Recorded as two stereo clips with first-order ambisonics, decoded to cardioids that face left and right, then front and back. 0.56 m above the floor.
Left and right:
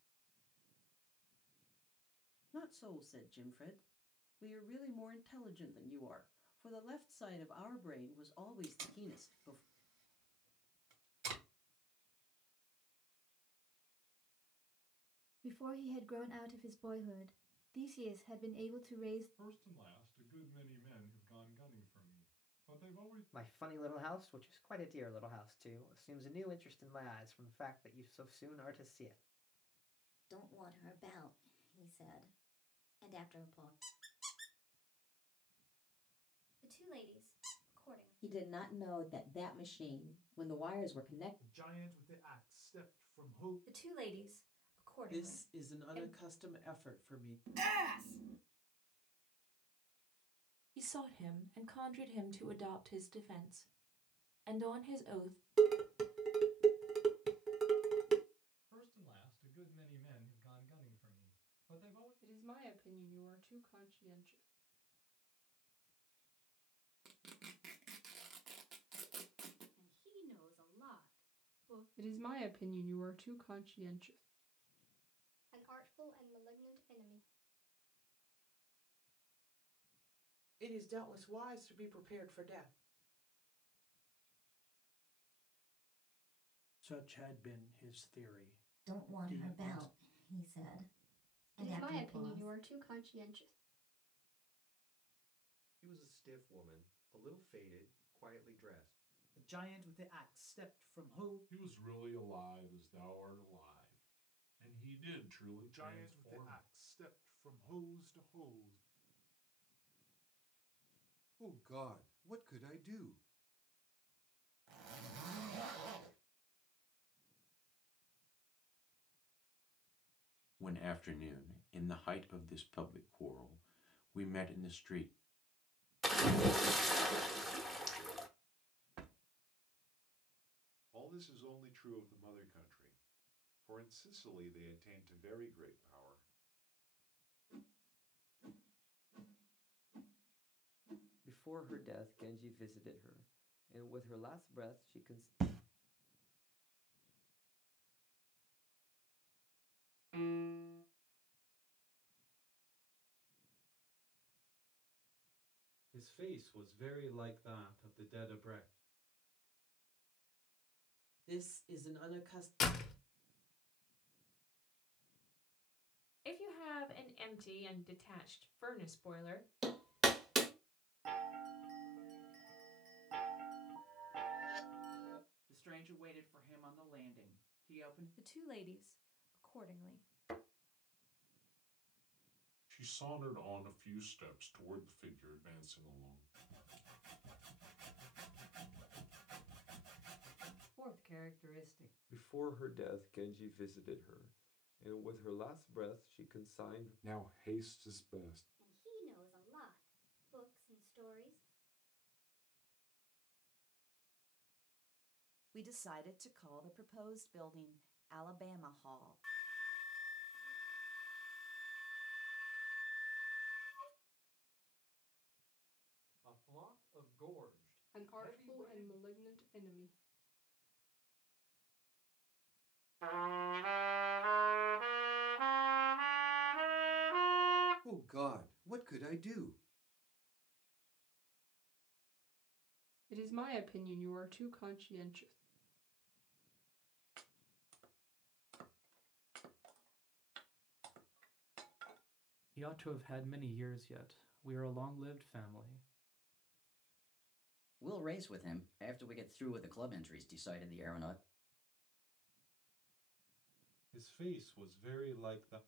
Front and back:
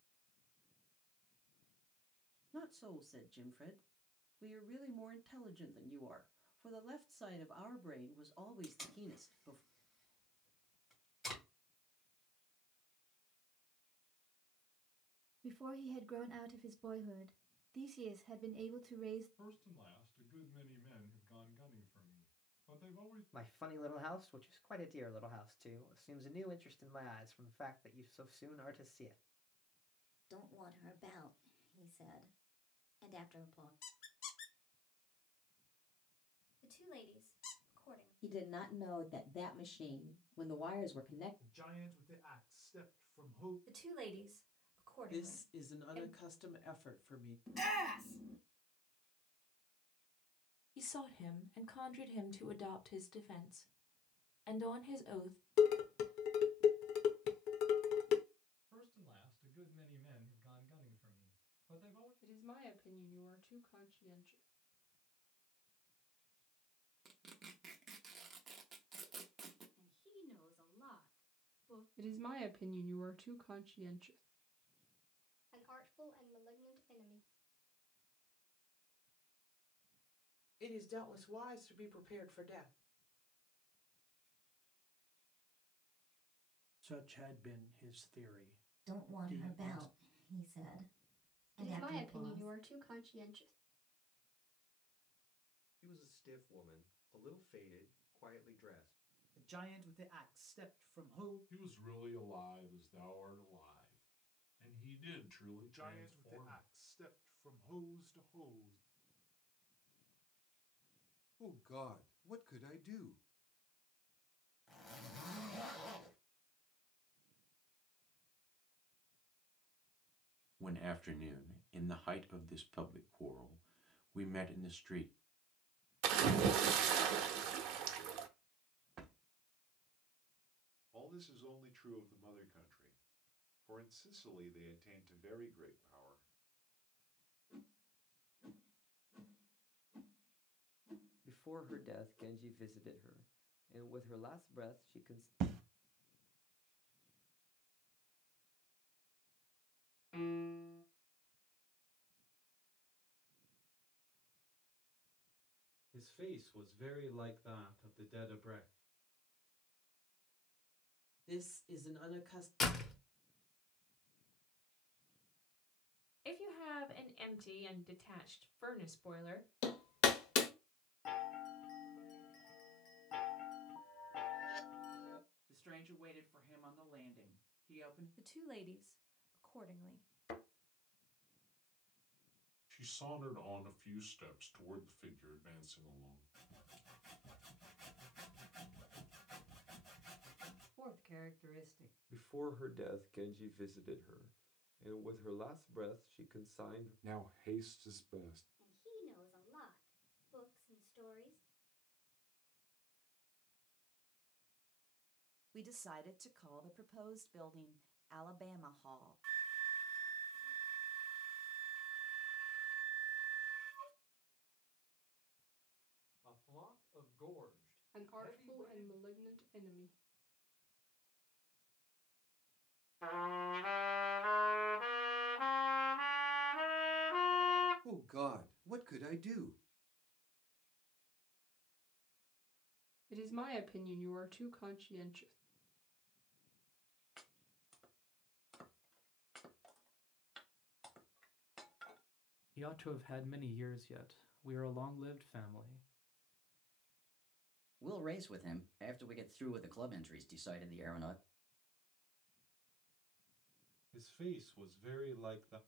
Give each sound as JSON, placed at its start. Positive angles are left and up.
{"t": 2.5, "sound": "a woman speaking", "azimuth_deg": 120, "distance_m": 0.8}
{"t": 8.6, "sound": "tape being pulled", "azimuth_deg": -85, "distance_m": 2.5}
{"t": 15.4, "sound": "a woman speaking", "azimuth_deg": -140, "distance_m": 0.7}
{"t": 19.4, "sound": "a man speaking", "azimuth_deg": -50, "distance_m": 2.5}
{"t": 23.3, "sound": "a man speaking", "azimuth_deg": 50, "distance_m": 0.7}
{"t": 30.3, "sound": "a woman speaking", "azimuth_deg": 50, "distance_m": 0.9}
{"t": 33.8, "sound": "a squeak", "azimuth_deg": -10, "distance_m": 1.1}
{"t": 36.6, "sound": "a woman speaking", "azimuth_deg": -15, "distance_m": 1.8}
{"t": 38.2, "sound": "a woman speaking", "azimuth_deg": 35, "distance_m": 0.7}
{"t": 41.4, "sound": "a man speaking", "azimuth_deg": -85, "distance_m": 1.8}
{"t": 43.7, "sound": "a woman speaking", "azimuth_deg": -130, "distance_m": 1.7}
{"t": 45.1, "sound": "a woman speaking", "azimuth_deg": 5, "distance_m": 1.0}
{"t": 47.5, "sound": "a shout", "azimuth_deg": -75, "distance_m": 2.5}
{"t": 50.8, "sound": "a woman speaking", "azimuth_deg": -40, "distance_m": 1.0}
{"t": 55.6, "sound": "dishes clattering", "azimuth_deg": -25, "distance_m": 0.8}
{"t": 58.7, "sound": "a man speaking", "azimuth_deg": -110, "distance_m": 3.0}
{"t": 62.2, "sound": "a woman speaking", "azimuth_deg": -45, "distance_m": 1.7}
{"t": 67.0, "sound": "tearing paper", "azimuth_deg": -125, "distance_m": 0.8}
{"t": 69.8, "sound": "a woman speaking", "azimuth_deg": -95, "distance_m": 2.5}
{"t": 72.0, "sound": "a woman speaking", "azimuth_deg": -140, "distance_m": 0.6}
{"t": 75.5, "sound": "a woman speaking", "azimuth_deg": -90, "distance_m": 2.5}
{"t": 80.6, "sound": "a woman speaking", "azimuth_deg": -45, "distance_m": 2.0}
{"t": 86.8, "sound": "a man speaking", "azimuth_deg": 125, "distance_m": 0.7}
{"t": 88.9, "sound": "a woman speaking", "azimuth_deg": -120, "distance_m": 2.0}
{"t": 91.6, "sound": "a woman speaking", "azimuth_deg": -125, "distance_m": 1.9}
{"t": 95.8, "sound": "a man speaking", "azimuth_deg": -35, "distance_m": 1.5}
{"t": 99.4, "sound": "a man speaking", "azimuth_deg": -160, "distance_m": 0.9}
{"t": 101.5, "sound": "a man speaking", "azimuth_deg": -45, "distance_m": 2.5}
{"t": 105.6, "sound": "a man speaking", "azimuth_deg": -80, "distance_m": 1.1}
{"t": 111.4, "sound": "a man speaking", "azimuth_deg": -15, "distance_m": 0.7}
{"t": 114.7, "sound": "a zipper", "azimuth_deg": -75, "distance_m": 1.3}
{"t": 120.6, "sound": "a man speaking", "azimuth_deg": 120, "distance_m": 0.8}
{"t": 126.0, "sound": "a splash", "azimuth_deg": -175, "distance_m": 0.8}
{"t": 129.0, "sound": "a drawer", "azimuth_deg": -125, "distance_m": 0.7}
{"t": 130.9, "sound": "a man speaking", "azimuth_deg": -115, "distance_m": 1.2}
{"t": 137.5, "sound": "a whoosh", "azimuth_deg": -75, "distance_m": 2.0}
{"t": 141.2, "sound": "a man speaking", "azimuth_deg": 25, "distance_m": 0.6}
{"t": 145.4, "sound": "an explosion", "azimuth_deg": -155, "distance_m": 0.6}
{"t": 150.1, "sound": "a piano", "azimuth_deg": -75, "distance_m": 2.5}
{"t": 155.9, "sound": "a man speaking", "azimuth_deg": -95, "distance_m": 2.5}
{"t": 161.3, "sound": "a woman speaking", "azimuth_deg": -95, "distance_m": 2.0}
{"t": 162.6, "sound": "a door slam", "azimuth_deg": 60, "distance_m": 0.9}
{"t": 166.2, "sound": "a woman speaking", "azimuth_deg": 50, "distance_m": 1.2}
{"t": 169.6, "sound": "hammering", "azimuth_deg": -20, "distance_m": 1.2}
{"t": 171.1, "sound": "a chime", "azimuth_deg": -45, "distance_m": 0.8}
{"t": 175.5, "sound": "a woman speaking", "azimuth_deg": -110, "distance_m": 1.3}
{"t": 178.2, "sound": "a woman speaking", "azimuth_deg": 95, "distance_m": 0.6}
{"t": 180.3, "sound": "a thud", "azimuth_deg": -5, "distance_m": 1.6}
{"t": 182.7, "sound": "a man speaking", "azimuth_deg": -90, "distance_m": 2.5}
{"t": 186.3, "sound": "sawing", "azimuth_deg": -100, "distance_m": 3.0}
{"t": 190.8, "sound": "a man speaking", "azimuth_deg": -160, "distance_m": 1.4}
{"t": 192.1, "sound": "a man speaking", "azimuth_deg": 105, "distance_m": 0.8}
{"t": 197.0, "sound": "a man speaking", "azimuth_deg": -175, "distance_m": 0.9}
{"t": 198.6, "sound": "a woman speaking", "azimuth_deg": -50, "distance_m": 2.0}
{"t": 205.5, "sound": "a woman speaking", "azimuth_deg": -135, "distance_m": 0.7}
{"t": 209.2, "sound": "a flute", "azimuth_deg": -175, "distance_m": 0.6}
{"t": 216.2, "sound": "a man speaking", "azimuth_deg": -50, "distance_m": 2.5}
{"t": 217.9, "sound": "a woman speaking", "azimuth_deg": 140, "distance_m": 1.3}
{"t": 223.0, "sound": "a trumpet", "azimuth_deg": -85, "distance_m": 1.3}
{"t": 227.8, "sound": "a man speaking", "azimuth_deg": -165, "distance_m": 0.9}
{"t": 233.1, "sound": "a woman speaking", "azimuth_deg": -100, "distance_m": 1.0}
{"t": 237.2, "sound": "chopping", "azimuth_deg": -90, "distance_m": 0.8}
{"t": 242.6, "sound": "a man speaking", "azimuth_deg": 0, "distance_m": 0.7}
{"t": 247.8, "sound": "a man speaking", "azimuth_deg": 150, "distance_m": 0.7}
{"t": 253.9, "sound": "a man speaking", "azimuth_deg": -115, "distance_m": 2.0}